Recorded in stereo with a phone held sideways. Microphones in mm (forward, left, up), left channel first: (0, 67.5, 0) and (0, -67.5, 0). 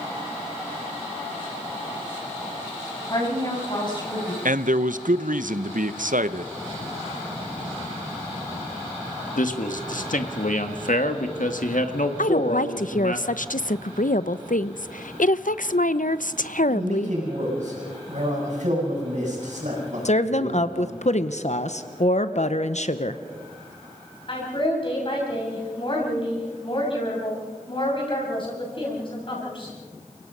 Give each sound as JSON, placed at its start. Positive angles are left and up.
{"t": 3.1, "sound": "a woman speaking", "side_deg": 30, "distance_m": 7.0}
{"t": 4.5, "sound": "a man speaking", "side_deg": -80, "distance_m": 0.7}
{"t": 9.4, "sound": "a man speaking", "side_deg": 80, "distance_m": 1.6}
{"t": 12.2, "sound": "a woman speaking", "side_deg": 80, "distance_m": 0.6}
{"t": 16.7, "sound": "a man speaking", "side_deg": -55, "distance_m": 6.0}
{"t": 20.1, "sound": "a woman speaking", "side_deg": 60, "distance_m": 0.9}
{"t": 24.3, "sound": "a woman speaking", "side_deg": 40, "distance_m": 6.5}